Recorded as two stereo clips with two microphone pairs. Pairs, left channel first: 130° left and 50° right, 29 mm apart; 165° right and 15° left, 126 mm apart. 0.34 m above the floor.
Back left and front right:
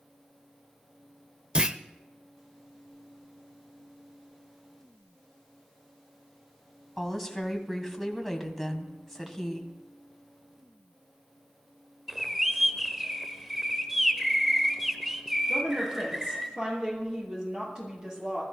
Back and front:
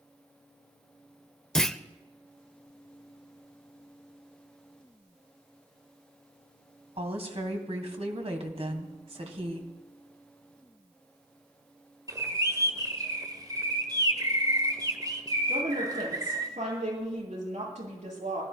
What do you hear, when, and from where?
1.6 s a clunk: 80° right, 0.5 m
7.0 s a woman speaking: 40° left, 2.5 m
12.1 s a bird: 30° left, 1.0 m
15.5 s a woman speaking: 5° left, 8.5 m